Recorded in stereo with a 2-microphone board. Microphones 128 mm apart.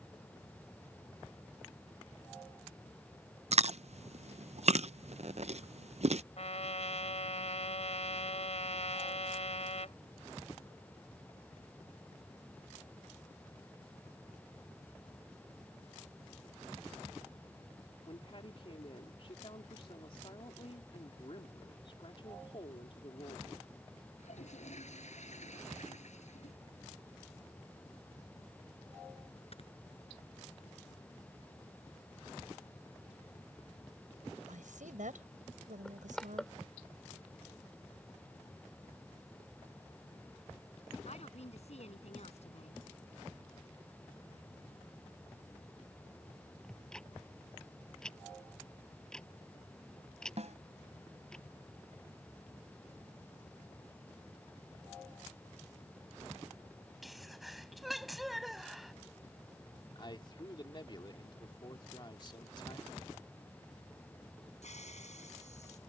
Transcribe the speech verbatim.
Came in, she found Priscilla silently and grimly scratching a hole into the wall. I see that with all the snow. I don't mean to see anything else today. I threw the nebula into the fourth drive sometime.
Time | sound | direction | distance
3.5 | chewing | 55° right (ahead or behind) | ?
6.4 | a trumpet | 55° left (ahead or behind) | ?
18.1 | a woman speaking | 45° left (ahead or behind) | ?
24.2 | a toilet flushing | 65° left (ahead or behind) | ?
29.5 | snoring | 50° left (ahead or behind) | ?
34.5 | a woman speaking | 80° right | ?
35.9 | crushing | 5° left (ahead or behind) | ?
41.0 | a woman speaking | 55° left (ahead or behind) | ?
46.6 | ticking | 5° left (ahead or behind) | ?
50.4 | a snare drum | 60° right (ahead or behind) | ?
57.0 | a sneeze | centre (ahead or behind) | ?
60.0 | a man speaking | 35° left (ahead or behind) | ?
64.6 | a hiss | 60° left (ahead or behind) | ?